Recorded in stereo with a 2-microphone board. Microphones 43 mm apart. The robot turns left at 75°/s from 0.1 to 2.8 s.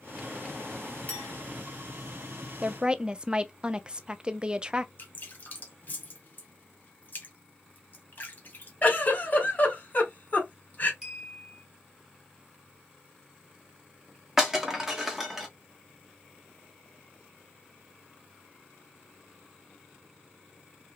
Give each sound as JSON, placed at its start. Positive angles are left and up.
{"t": 1.1, "sound": "a clink", "side_deg": 35, "distance_m": 1.9}
{"t": 2.6, "sound": "a woman speaking", "side_deg": -35, "distance_m": 0.5}
{"t": 5.0, "sound": "dripping", "side_deg": 45, "distance_m": 1.3}
{"t": 8.8, "sound": "a giggle", "side_deg": 40, "distance_m": 1.6}
{"t": 11.0, "sound": "a clink", "side_deg": -10, "distance_m": 2.5}
{"t": 14.4, "sound": "breaking glass", "side_deg": -10, "distance_m": 1.2}